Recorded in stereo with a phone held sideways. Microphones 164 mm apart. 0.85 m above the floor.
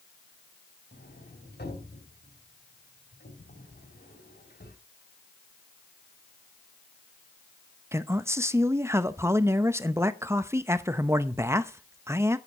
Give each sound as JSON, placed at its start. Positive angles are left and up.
{"t": 0.9, "sound": "a sliding door", "side_deg": 85, "distance_m": 2.5}
{"t": 7.9, "sound": "a man speaking", "side_deg": -15, "distance_m": 0.7}